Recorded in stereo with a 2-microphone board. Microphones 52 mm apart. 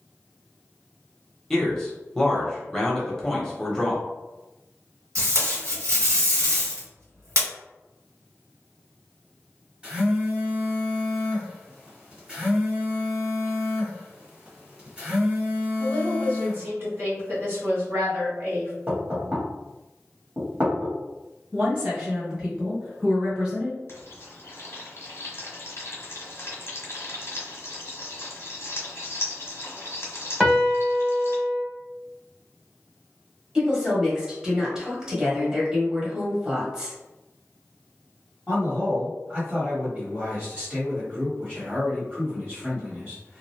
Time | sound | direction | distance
1.5 | a man speaking | 10° left (ahead or behind) | 0.9 m
5.2 | tape being pulled | 60° right (ahead or behind) | 1.7 m
9.8 | a phone buzzing | 15° right (ahead or behind) | 1.5 m
15.8 | a woman speaking | 45° right (ahead or behind) | 1.8 m
18.9 | knocking | 30° right (ahead or behind) | 1.1 m
21.5 | a woman speaking | 20° right (ahead or behind) | 1.7 m
23.9 | frying | 50° left (ahead or behind) | 1.2 m
30.4 | a piano | centre (ahead or behind) | 1.0 m
33.5 | a woman speaking | 10° right (ahead or behind) | 1.0 m
38.5 | a man speaking | 20° right (ahead or behind) | 1.4 m